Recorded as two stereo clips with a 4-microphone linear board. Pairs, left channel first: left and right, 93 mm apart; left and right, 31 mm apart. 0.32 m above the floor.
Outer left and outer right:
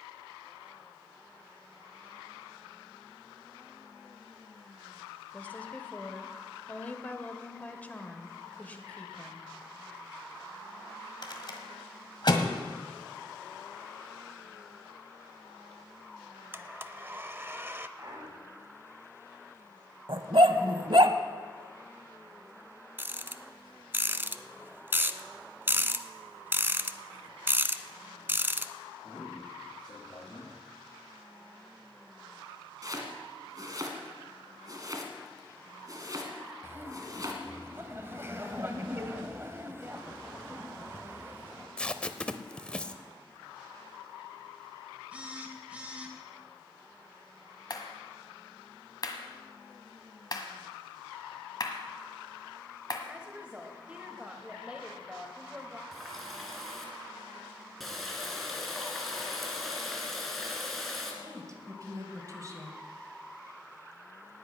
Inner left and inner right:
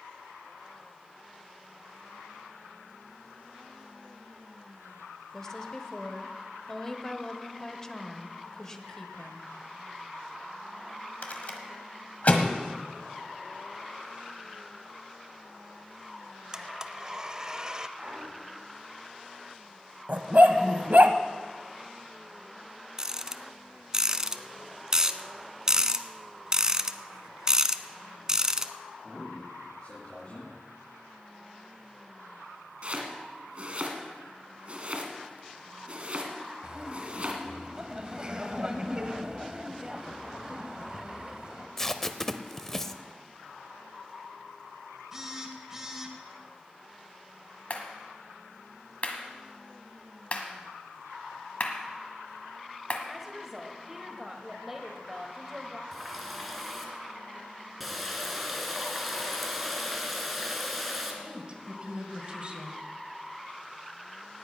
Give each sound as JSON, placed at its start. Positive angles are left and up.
{"t": 5.3, "sound": "a woman speaking", "side_deg": 15, "distance_m": 0.9}
{"t": 11.2, "sound": "a rattle", "side_deg": 55, "distance_m": 1.4}
{"t": 16.5, "sound": "a blender", "side_deg": -25, "distance_m": 0.5}
{"t": 18.0, "sound": "a clunk", "side_deg": -35, "distance_m": 2.5}
{"t": 20.1, "sound": "a dog barking", "side_deg": -65, "distance_m": 0.6}
{"t": 23.0, "sound": "a rattle", "side_deg": -25, "distance_m": 0.5}
{"t": 29.0, "sound": "a man speaking", "side_deg": 45, "distance_m": 4.5}
{"t": 32.8, "sound": "chopping", "side_deg": -40, "distance_m": 1.9}
{"t": 36.6, "sound": "laughter", "side_deg": -25, "distance_m": 1.3}
{"t": 41.8, "sound": "tape being pulled", "side_deg": 10, "distance_m": 0.6}
{"t": 45.1, "sound": "a phone buzzing", "side_deg": -15, "distance_m": 1.5}
{"t": 47.7, "sound": "a clap", "side_deg": 45, "distance_m": 1.4}
{"t": 53.1, "sound": "a woman speaking", "side_deg": -10, "distance_m": 1.2}
{"t": 55.9, "sound": "a running tap", "side_deg": 0, "distance_m": 2.5}
{"t": 61.2, "sound": "a woman speaking", "side_deg": -35, "distance_m": 1.9}